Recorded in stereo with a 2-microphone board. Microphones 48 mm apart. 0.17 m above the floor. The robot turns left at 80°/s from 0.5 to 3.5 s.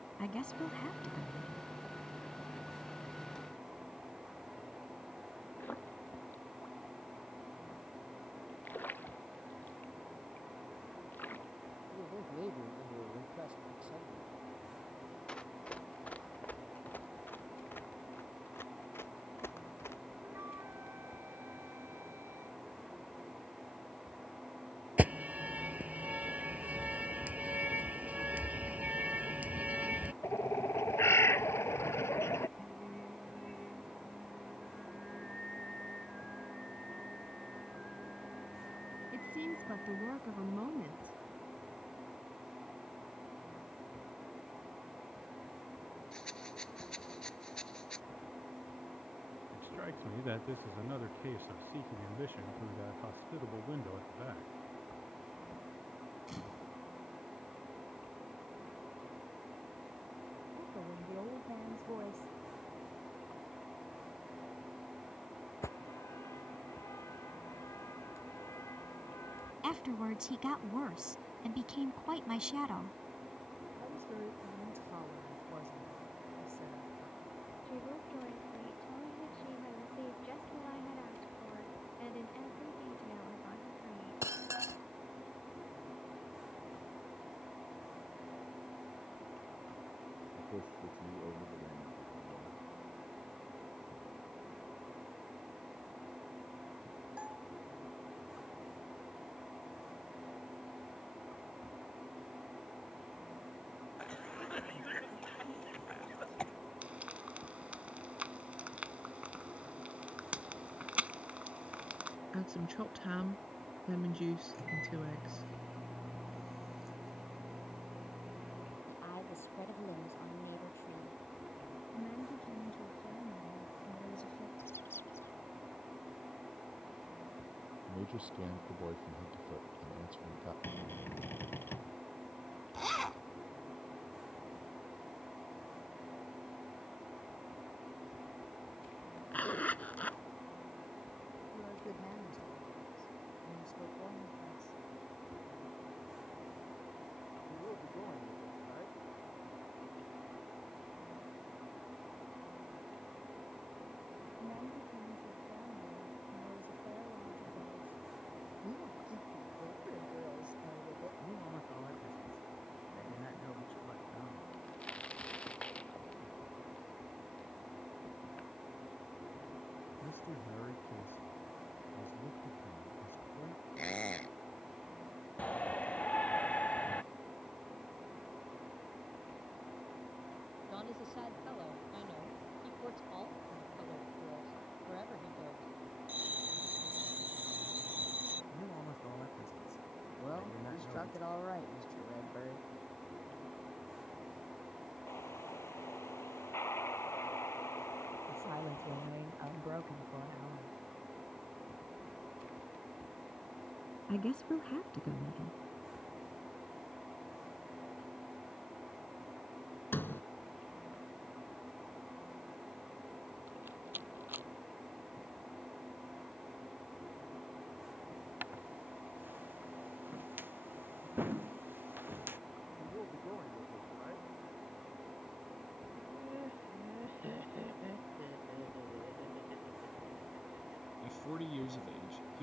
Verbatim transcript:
I guess we'll have to go then. It seems but the work of a moment. It strikes me that this is another case of seeking ambition through that hospitable window at the back. Echoing the old man's voice. Afterwards, he got worse and became quite my shadow. That was very intolerant, wasn't it? I said after. She wrote joyously, telling that she had received just what I had asked for, and in every detail as I had prayed. I pushed the two over the range with the door. Add some chopped ham, lemon juice, and two eggs. I eyed the spread of limbs on a neighbor tree. A man who came into a prayer meeting while I was afoot. The Major scanned the boy from head to foot and answered emphatically. You are good manners nowadays, and you spoke warmly to us. You will be going with us, right? A man who came into a prayer meeting while I was a prayer lodge of days. We will keep you older girls out of it. You almost all are peasants. They do not know what you are, young. Mister Harry Cassidy was looked upon as quite... John is a sad fellow, I know. He courts all the pretty colored girls, wherever he goes. You almost all are peasants. Well, you struck it all right, Mister Redbird. The silence remained unbroken for an hour. I guess we'll have to go then. You will be going with us, right? At forty years of age, he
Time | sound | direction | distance
0.2 | a woman speaking | 20° left (ahead or behind) | ?
5.6 | a splash | 40° left (ahead or behind) | ?
11.9 | a man speaking | 25° right (ahead or behind) | ?
15.3 | running footsteps | 20° left (ahead or behind) | ?
20.2 | a flute | 60° right (ahead or behind) | ?
25.0 | an alarm | 30° right (ahead or behind) | ?
30.2 | a bird | 65° left (ahead or behind) | ?
32.6 | singing | 15° left (ahead or behind) | ?
39.1 | a woman speaking | 35° right (ahead or behind) | ?
46.1 | a rattle | 15° left (ahead or behind) | ?
49.5 | a man speaking | 45° right (ahead or behind) | ?
56.3 | a camera shutter | 10° right (ahead or behind) | ?
60.6 | a woman speaking | 65° right (ahead or behind) | ?
65.6 | an alarm | 80° left | ?
69.6 | a woman speaking | 20° right (ahead or behind) | ?
73.8 | a woman speaking | 60° right (ahead or behind) | ?
77.7 | a woman speaking | 20° left (ahead or behind) | ?
84.2 | dishes clattering | 80° right | ?
90.3 | a man speaking | 25° right (ahead or behind) | ?
97.2 | a bell | 25° right (ahead or behind) | ?
104.0 | a cough | 15° left (ahead or behind) | ?
106.8 | frying | 30° right (ahead or behind) | ?
112.3 | a woman speaking | 15° right (ahead or behind) | ?
114.5 | a microwave | 5° right (ahead or behind) | ?
118.9 | a woman speaking | 65° left (ahead or behind) | ?
121.9 | a woman speaking | 25° left (ahead or behind) | ?
124.6 | a bird | 55° left (ahead or behind) | ?
127.9 | a man speaking | 30° right (ahead or behind) | ?
130.6 | a cupboard door | 55° left (ahead or behind) | ?
132.7 | a zipper | 5° left (ahead or behind) | ?
139.3 | a zipper | 35° left (ahead or behind) | ?
141.5 | a woman speaking | 15° left (ahead or behind) | ?
147.5 | a man speaking | 75° left (ahead or behind) | ?
154.4 | a woman speaking | 35° right (ahead or behind) | ?
158.6 | a woman speaking | 25° right (ahead or behind) | ?
161.2 | a man speaking | 20° left (ahead or behind) | ?
164.5 | a crack | 25° left (ahead or behind) | ?
170.0 | a man speaking | 50° left (ahead or behind) | ?
173.8 | a squeak | 25° left (ahead or behind) | ?
175.4 | a shout | 30° left (ahead or behind) | ?
180.7 | a woman speaking | 10° right (ahead or behind) | ?
186.1 | a bell | 35° right (ahead or behind) | ?
188.5 | a man speaking | 70° left (ahead or behind) | ?
190.2 | a man speaking | 15° left (ahead or behind) | ?
195.1 | an explosion | 65° left (ahead or behind) | ?
198.3 | a woman speaking | 70° right (ahead or behind) | ?
204.1 | a woman speaking | 20° left (ahead or behind) | ?
209.9 | a sliding door | 45° left (ahead or behind) | ?
213.5 | a rattle | 45° right (ahead or behind) | ?
218.4 | footsteps | 45° right (ahead or behind) | ?
222.8 | a man speaking | 5° right (ahead or behind) | ?
225.9 | laughter | 40° right (ahead or behind) | ?
231.0 | a man speaking | 5° left (ahead or behind) | ?